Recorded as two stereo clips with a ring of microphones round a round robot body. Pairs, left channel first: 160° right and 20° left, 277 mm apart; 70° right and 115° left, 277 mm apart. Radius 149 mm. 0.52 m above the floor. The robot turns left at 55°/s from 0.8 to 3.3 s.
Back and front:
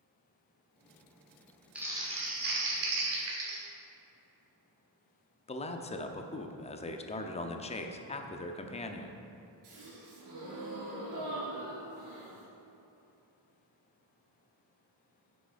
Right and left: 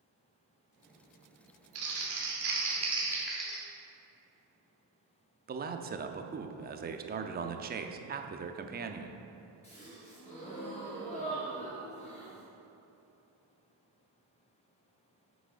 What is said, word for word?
The lad set up a hoop as they started on the chase after their companion.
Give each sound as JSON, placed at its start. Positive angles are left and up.
{"t": 1.8, "sound": "crumpling", "azimuth_deg": 105, "distance_m": 2.0}
{"t": 5.5, "sound": "a man speaking", "azimuth_deg": 145, "distance_m": 0.7}
{"t": 9.6, "sound": "a gasp", "azimuth_deg": 0, "distance_m": 3.0}